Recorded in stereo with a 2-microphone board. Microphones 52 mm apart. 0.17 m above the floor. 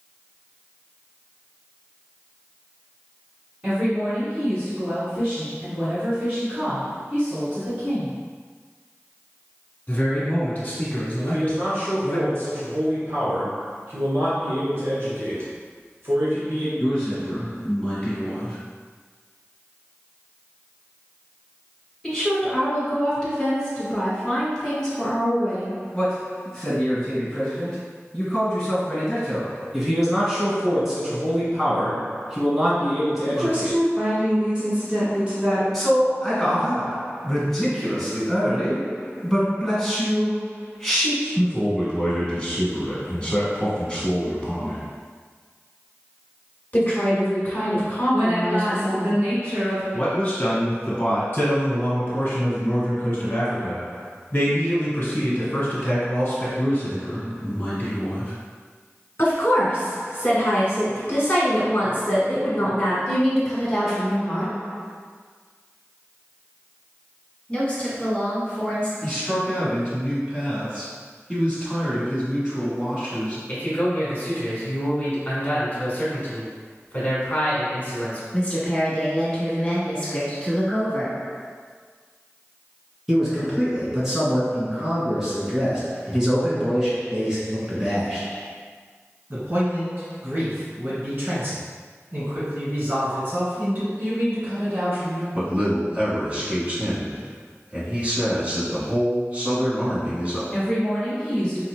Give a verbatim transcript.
Every morning he used to go out fishing, and whatever fish he caught, he sold to the king. The very moment a speaker is elected, if he does not show forth such holy power, he will not be able to educate. For if he be in yours ever, my dear wife. In short, I will go off to Venice to buy fine things for our wedding. What? Said the irritated president. You called yourself Benedetto. If he does not show forth such a holy power, he will not be able to educate. Question finally leads instantly to that. So I got up ridiculously early, but bless you, she... He forward lighted his cigarette and sat puffing slowly upon it. They tried every kind of compromise. When at last the nature of what was done with the bot settled along a portion of the northern coast of Africa, they immediately proceeded to first attack Wellspec Rusenberg, my dear wife. Of course, said Hyacinth, deciding at once that it would not matter. You mean to cut it out from your heart? Noakes took the long forest. He struck out into new paths. He was tired of his mutual washes. If you go near the suitors, you will be undone to a certainty, for their pride and insolence. Mister Faraday lent her the manuscript to look over. He was completely, but somewhat incongruously dressed, and his open boyish face looked abashed. The poignant grief would be transient, and quickly resolve itself into, you mean to cut it out from you? But little ever escapes him, and he says that the whole Southern army is up. Every morning he used to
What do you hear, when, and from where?
3.6 s a woman speaking: 35° right (ahead or behind), 1.7 m
9.9 s a man speaking: 35° left (ahead or behind), 1.2 m
11.2 s a man speaking: 50° right (ahead or behind), 1.5 m
16.8 s a man speaking: 25° left (ahead or behind), 1.7 m
22.0 s a woman speaking: 5° left (ahead or behind), 1.3 m
25.9 s a man speaking: 5° left (ahead or behind), 1.9 m
29.7 s a man speaking: 10° right (ahead or behind), 1.5 m
33.3 s a woman speaking: 20° right (ahead or behind), 1.3 m
35.7 s a man speaking: 5° left (ahead or behind), 1.7 m
41.2 s a man speaking: 20° left (ahead or behind), 1.1 m
46.7 s a woman speaking: 35° left (ahead or behind), 1.3 m
48.1 s a woman speaking: 50° right (ahead or behind), 1.9 m
49.9 s a man speaking: 30° left (ahead or behind), 1.3 m
51.3 s a man speaking: 35° left (ahead or behind), 1.7 m
56.6 s a man speaking: 40° left (ahead or behind), 1.5 m
59.2 s a woman speaking: 45° left (ahead or behind), 1.4 m
63.1 s a woman speaking: 5° left (ahead or behind), 1.2 m
67.5 s a woman speaking: 25° left (ahead or behind), 1.3 m
69.0 s a man speaking: 10° right (ahead or behind), 1.3 m
73.5 s a man speaking: 35° left (ahead or behind), 1.2 m
78.3 s a woman speaking: 20° left (ahead or behind), 1.0 m
83.1 s a man speaking: 10° right (ahead or behind), 1.7 m
89.3 s a man speaking: 45° right (ahead or behind), 1.9 m
94.0 s a woman speaking: 45° right (ahead or behind), 1.7 m
95.3 s a man speaking: 30° right (ahead or behind), 1.1 m
100.5 s a woman speaking: 20° left (ahead or behind), 1.3 m